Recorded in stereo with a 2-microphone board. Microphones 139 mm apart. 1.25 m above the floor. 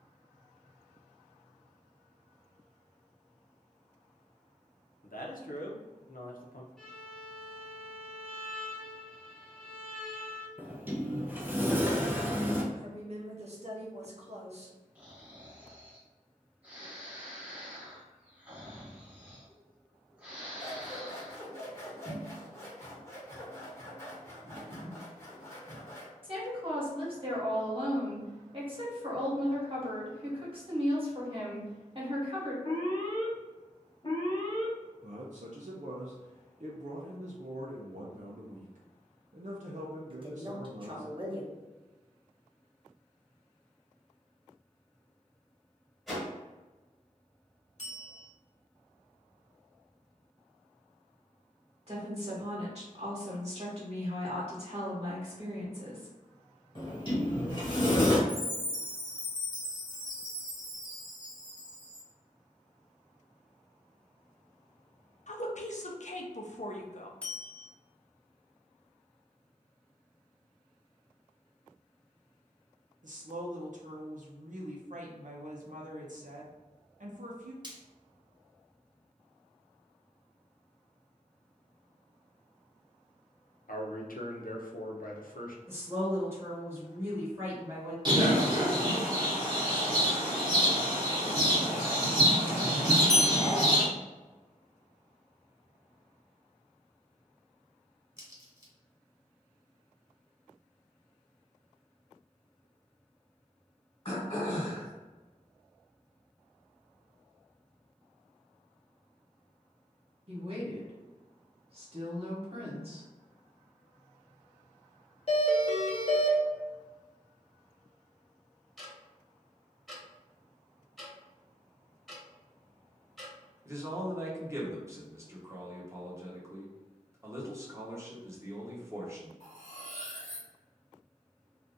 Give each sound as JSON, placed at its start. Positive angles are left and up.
{"t": 5.0, "sound": "a man speaking", "side_deg": 80, "distance_m": 0.7}
{"t": 6.8, "sound": "a violin", "side_deg": 5, "distance_m": 0.7}
{"t": 10.6, "sound": "a sliding door", "side_deg": -15, "distance_m": 0.5}
{"t": 12.7, "sound": "a woman speaking", "side_deg": -50, "distance_m": 0.8}
{"t": 14.9, "sound": "snoring", "side_deg": -10, "distance_m": 1.2}
{"t": 20.6, "sound": "scissors", "side_deg": 20, "distance_m": 1.1}
{"t": 26.2, "sound": "a woman speaking", "side_deg": -40, "distance_m": 1.1}
{"t": 32.6, "sound": "an alarm", "side_deg": 30, "distance_m": 0.8}
{"t": 35.0, "sound": "a man speaking", "side_deg": -60, "distance_m": 0.5}
{"t": 40.1, "sound": "a woman speaking", "side_deg": -35, "distance_m": 0.9}
{"t": 46.1, "sound": "a whoosh", "side_deg": 0, "distance_m": 1.3}
{"t": 47.8, "sound": "a bell", "side_deg": 55, "distance_m": 1.1}
{"t": 51.9, "sound": "a woman speaking", "side_deg": -50, "distance_m": 1.2}
{"t": 56.8, "sound": "a sliding door", "side_deg": 35, "distance_m": 1.4}
{"t": 58.3, "sound": "a chime", "side_deg": -30, "distance_m": 1.4}
{"t": 65.3, "sound": "a woman speaking", "side_deg": 55, "distance_m": 0.6}
{"t": 67.2, "sound": "a bell", "side_deg": 10, "distance_m": 0.6}
{"t": 73.0, "sound": "a woman speaking", "side_deg": -65, "distance_m": 0.6}
{"t": 77.6, "sound": "frying", "side_deg": -35, "distance_m": 0.6}
{"t": 83.7, "sound": "a man speaking", "side_deg": 80, "distance_m": 0.7}
{"t": 85.7, "sound": "a woman speaking", "side_deg": -20, "distance_m": 1.1}
{"t": 88.0, "sound": "a bird", "side_deg": -35, "distance_m": 0.9}
{"t": 93.1, "sound": "a bell", "side_deg": 5, "distance_m": 0.8}
{"t": 98.2, "sound": "a crack", "side_deg": -30, "distance_m": 1.6}
{"t": 104.0, "sound": "throat clearing", "side_deg": 40, "distance_m": 1.6}
{"t": 110.3, "sound": "a woman speaking", "side_deg": -45, "distance_m": 1.2}
{"t": 115.3, "sound": "a doorbell", "side_deg": 45, "distance_m": 0.9}
{"t": 118.8, "sound": "ticking", "side_deg": 0, "distance_m": 1.0}
{"t": 123.7, "sound": "a man speaking", "side_deg": -20, "distance_m": 1.0}
{"t": 129.4, "sound": "cutlery clinking", "side_deg": 55, "distance_m": 1.1}